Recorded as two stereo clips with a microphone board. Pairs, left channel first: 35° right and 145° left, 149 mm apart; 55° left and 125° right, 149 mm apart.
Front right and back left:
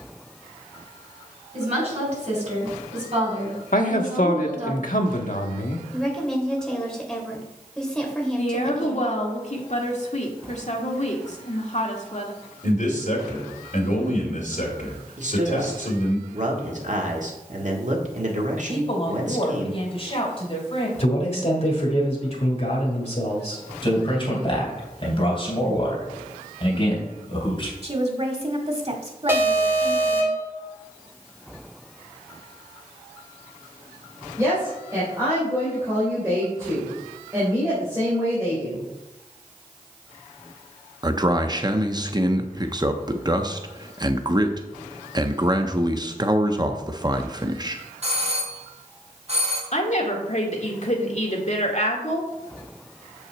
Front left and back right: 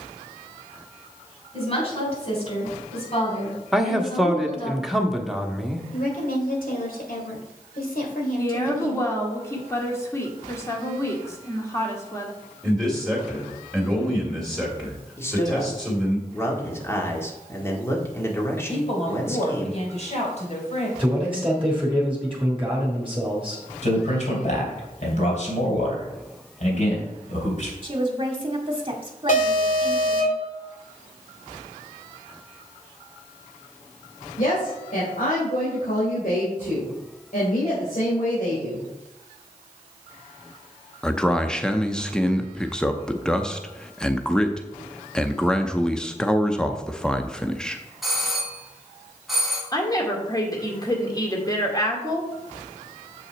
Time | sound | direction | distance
1.5 | a woman speaking | 100° left | 4 m
3.7 | a man speaking | 35° right | 1.0 m
5.9 | a woman speaking | 50° left | 2 m
8.4 | a woman speaking | 10° right | 1.7 m
12.6 | a man speaking | 30° right | 2.5 m
15.2 | a man speaking | 125° left | 1.6 m
18.7 | a woman speaking | 15° left | 3 m
21.0 | a man speaking | 45° right | 1.7 m
23.8 | a man speaking | 20° left | 3 m
27.8 | a woman speaking | 175° right | 1.7 m
29.3 | an alarm | 70° left | 2.5 m
34.4 | a woman speaking | 75° left | 3 m
41.0 | a man speaking | 135° left | 0.5 m
48.0 | a doorbell | 145° left | 1.5 m
49.7 | a woman speaking | 5° right | 1.6 m